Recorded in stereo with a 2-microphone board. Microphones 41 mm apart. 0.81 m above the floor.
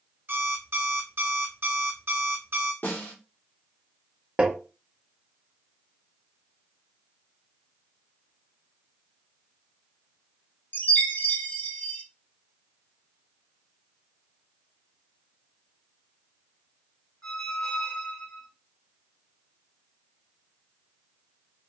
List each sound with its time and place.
0.3 s an alarm clock: 60° right (ahead or behind), 1.4 m
2.8 s a snare drum: 45° left (ahead or behind), 1.3 m
4.4 s tapping: 25° right (ahead or behind), 0.5 m
10.7 s a chime: 35° left (ahead or behind), 1.3 m
17.2 s a squeak: 10° left (ahead or behind), 1.5 m